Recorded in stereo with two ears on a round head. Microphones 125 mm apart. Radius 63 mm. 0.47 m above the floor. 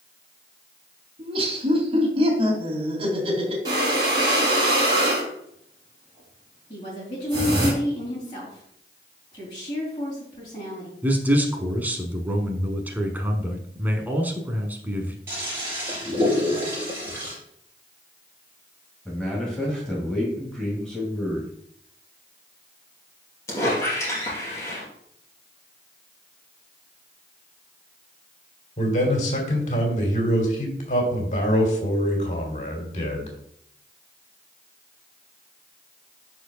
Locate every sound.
1.2 s laughter: 40° right (ahead or behind), 3 m
3.6 s breathing: 25° right (ahead or behind), 3.5 m
6.7 s a woman speaking: 30° left (ahead or behind), 3.5 m
11.0 s a man speaking: 10° right (ahead or behind), 1.0 m
15.3 s a toilet flushing: 15° right (ahead or behind), 4 m
19.1 s a man speaking: 5° left (ahead or behind), 2.5 m
23.5 s a squeak: 20° left (ahead or behind), 3 m
28.8 s a man speaking: 55° left (ahead or behind), 2.5 m